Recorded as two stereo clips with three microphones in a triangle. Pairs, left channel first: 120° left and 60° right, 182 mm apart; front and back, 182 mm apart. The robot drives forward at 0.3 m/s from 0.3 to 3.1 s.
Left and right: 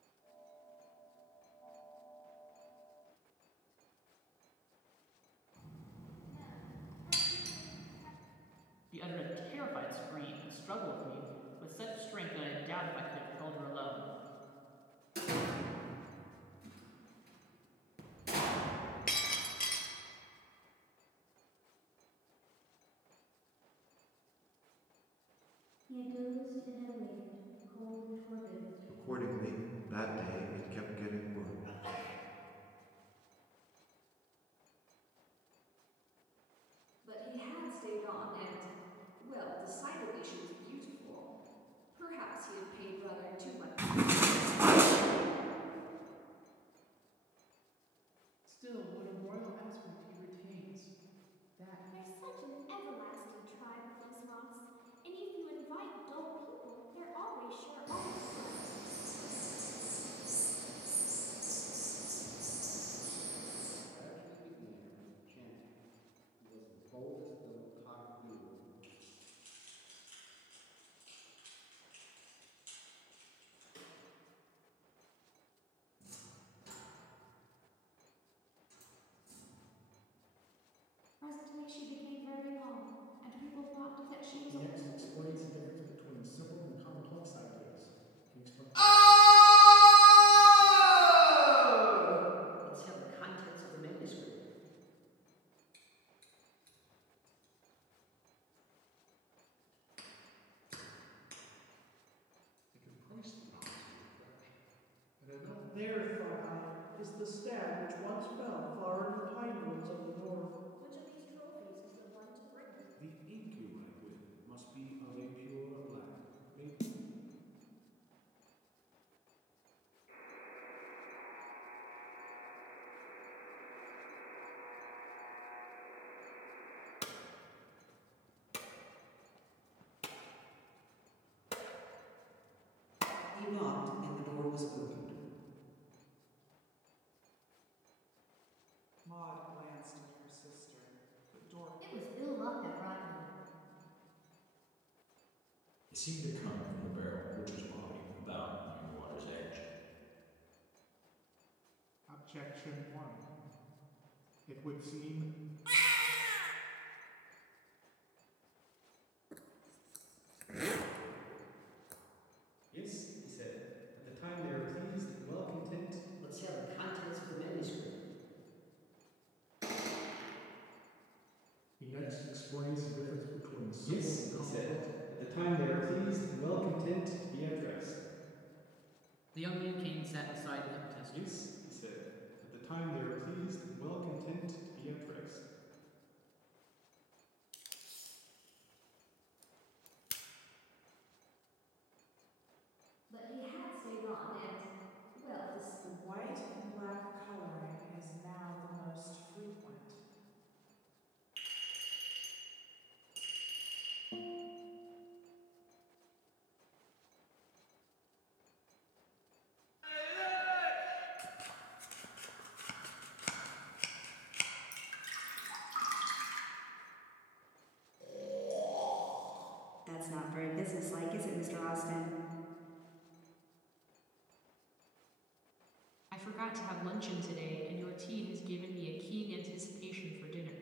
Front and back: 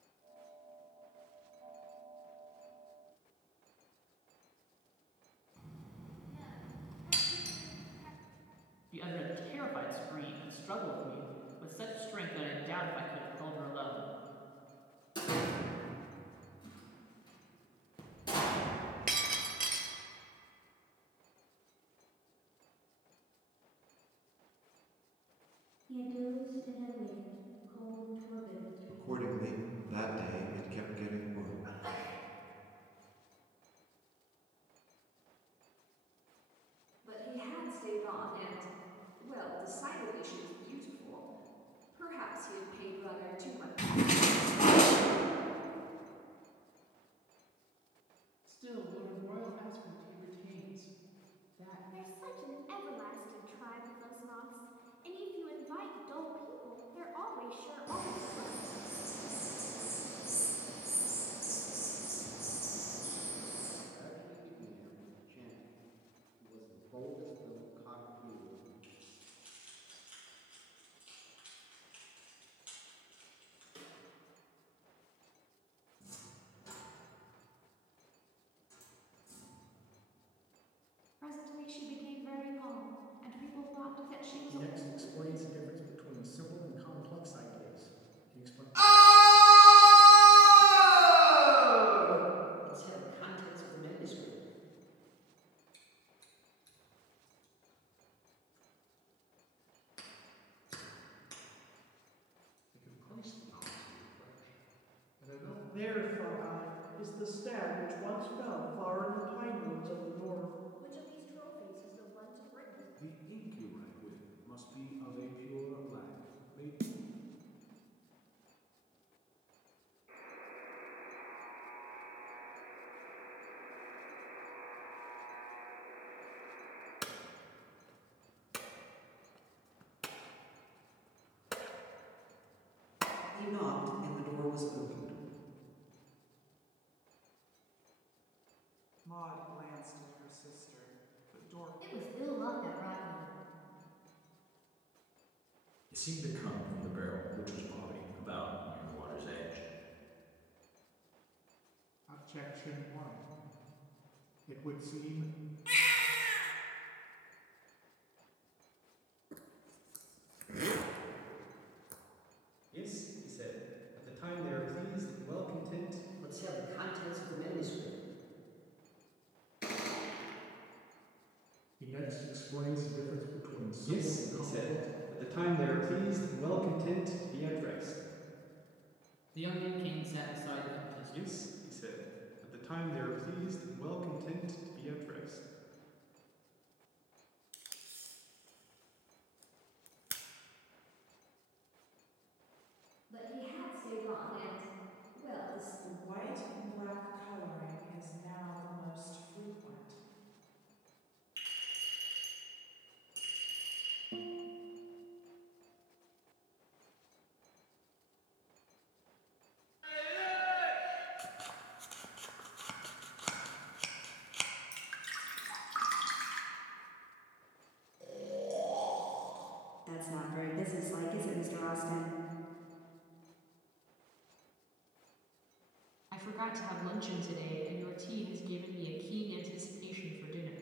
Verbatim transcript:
She uttered a terrified scream and struggled with me with such strength that I doubt if I could have held her alone. He had dozed and had awakened, cold and torpid. Accordingly, that day it kept getting worse. But he had stayed on and, well, decidedly she was beautiful. Perhaps he had paid rather too much. Still, what a royal aspect he retains. That There's such an everlasting tribe of those lots, and if you invite dull people, they're always sure all the time. Boldest little cock beagle. Presently she became very calm, and people thought that she was. He next explains the difference between simple and complex ideas. He explains. Oh! Let's have the contents of the manuscript. There, thought I, is the stag which once fell far in the pine woods of the north. Which of these trophies is the one to bring? The ink you write with must be of a pure black. Maybe. He knocked, and the door was opened. Maud glanced at her sister, but Dorothy. It was ill luck that brought him. It seemed to come from the barrel, which was bobbing about near the water's edge. Objection one. It would seem. Yes, he said. At the time they were pleased and well content. Let's have the contents of the manuscript. He next explains the difference between simple yes, and complex. Yes, he said. At the time they were pleased and well content to be at rest. The young man came and sat beside the contestant. Yes, he said. At the time they were pleased and well content to be at rest. But he had stayed on and, well, this the white and black coloring is now the most frequent. That's not very businesslike, is it, Mister Austin? I forgot to have luncheon today, and your tea has given me a keen anticipation for dinner.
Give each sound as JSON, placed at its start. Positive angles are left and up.
{"t": 5.6, "sound": "a child speaking", "azimuth_deg": 95, "distance_m": 0.7}
{"t": 7.1, "sound": "breaking glass", "azimuth_deg": -40, "distance_m": 1.1}
{"t": 8.9, "sound": "a man speaking", "azimuth_deg": 60, "distance_m": 1.1}
{"t": 15.2, "sound": "a door slam", "azimuth_deg": -60, "distance_m": 1.9}
{"t": 19.1, "sound": "breaking glass", "azimuth_deg": 150, "distance_m": 0.7}
{"t": 25.9, "sound": "a woman speaking", "azimuth_deg": -130, "distance_m": 1.6}
{"t": 28.9, "sound": "a man speaking", "azimuth_deg": -165, "distance_m": 1.3}
{"t": 31.6, "sound": "a sneeze", "azimuth_deg": 120, "distance_m": 1.5}
{"t": 37.0, "sound": "a woman speaking", "azimuth_deg": -115, "distance_m": 2.5}
{"t": 43.8, "sound": "a splash", "azimuth_deg": 10, "distance_m": 0.6}
{"t": 48.5, "sound": "a woman speaking", "azimuth_deg": -125, "distance_m": 2.0}
{"t": 51.9, "sound": "a woman speaking", "azimuth_deg": 105, "distance_m": 1.2}
{"t": 57.9, "sound": "a bird", "azimuth_deg": -75, "distance_m": 1.5}
{"t": 63.9, "sound": "a man speaking", "azimuth_deg": 125, "distance_m": 1.6}
{"t": 68.8, "sound": "keys jangling", "azimuth_deg": -100, "distance_m": 3.0}
{"t": 73.8, "sound": "a snare drum", "azimuth_deg": 135, "distance_m": 2.5}
{"t": 76.0, "sound": "a cupboard door", "azimuth_deg": -70, "distance_m": 2.5}
{"t": 81.2, "sound": "a woman speaking", "azimuth_deg": 80, "distance_m": 1.3}
{"t": 84.5, "sound": "a man speaking", "azimuth_deg": 95, "distance_m": 1.8}
{"t": 88.8, "sound": "a scream", "azimuth_deg": 125, "distance_m": 1.4}
{"t": 92.6, "sound": "a man speaking", "azimuth_deg": 40, "distance_m": 2.0}
{"t": 95.7, "sound": "chewing", "azimuth_deg": -65, "distance_m": 1.8}
{"t": 102.7, "sound": "a man speaking", "azimuth_deg": -65, "distance_m": 2.5}
{"t": 105.7, "sound": "a woman speaking", "azimuth_deg": -95, "distance_m": 3.0}
{"t": 110.8, "sound": "a woman speaking", "azimuth_deg": -75, "distance_m": 2.5}
{"t": 113.0, "sound": "a man speaking", "azimuth_deg": -60, "distance_m": 1.3}
{"t": 116.8, "sound": "a snare drum", "azimuth_deg": 160, "distance_m": 0.6}
{"t": 120.1, "sound": "a buzzer", "azimuth_deg": 140, "distance_m": 2.5}
{"t": 127.0, "sound": "hammering", "azimuth_deg": 90, "distance_m": 0.6}
{"t": 133.3, "sound": "a woman speaking", "azimuth_deg": 120, "distance_m": 1.9}
{"t": 139.1, "sound": "a woman speaking", "azimuth_deg": -60, "distance_m": 1.5}
{"t": 141.8, "sound": "a woman speaking", "azimuth_deg": -35, "distance_m": 1.6}
{"t": 145.9, "sound": "a man speaking", "azimuth_deg": 110, "distance_m": 1.7}
{"t": 152.1, "sound": "a man speaking", "azimuth_deg": 10, "distance_m": 1.1}
{"t": 155.7, "sound": "a baby crying", "azimuth_deg": -5, "distance_m": 0.6}
{"t": 159.3, "sound": "a zipper", "azimuth_deg": -150, "distance_m": 0.6}
{"t": 162.7, "sound": "a man speaking", "azimuth_deg": 115, "distance_m": 3.0}
{"t": 166.2, "sound": "a man speaking", "azimuth_deg": 125, "distance_m": 2.0}
{"t": 169.6, "sound": "a gunshot", "azimuth_deg": 10, "distance_m": 1.0}
{"t": 171.8, "sound": "a man speaking", "azimuth_deg": 145, "distance_m": 1.2}
{"t": 173.9, "sound": "a man speaking", "azimuth_deg": 115, "distance_m": 1.9}
{"t": 179.3, "sound": "a man speaking", "azimuth_deg": 35, "distance_m": 1.6}
{"t": 181.1, "sound": "a man speaking", "azimuth_deg": 85, "distance_m": 1.6}
{"t": 187.5, "sound": "tape being pulled", "azimuth_deg": 105, "distance_m": 0.5}
{"t": 193.1, "sound": "a woman speaking", "azimuth_deg": 175, "distance_m": 1.7}
{"t": 195.8, "sound": "a woman speaking", "azimuth_deg": 15, "distance_m": 2.5}
{"t": 201.4, "sound": "a clink", "azimuth_deg": -110, "distance_m": 2.5}
{"t": 204.1, "sound": "a guitar", "azimuth_deg": 170, "distance_m": 0.7}
{"t": 209.8, "sound": "singing", "azimuth_deg": 55, "distance_m": 0.6}
{"t": 211.2, "sound": "scissors", "azimuth_deg": 90, "distance_m": 0.6}
{"t": 214.7, "sound": "dripping", "azimuth_deg": -85, "distance_m": 1.2}
{"t": 218.0, "sound": "snoring", "azimuth_deg": 105, "distance_m": 1.5}
{"t": 219.9, "sound": "a woman speaking", "azimuth_deg": 25, "distance_m": 1.5}
{"t": 226.1, "sound": "a woman speaking", "azimuth_deg": -150, "distance_m": 1.1}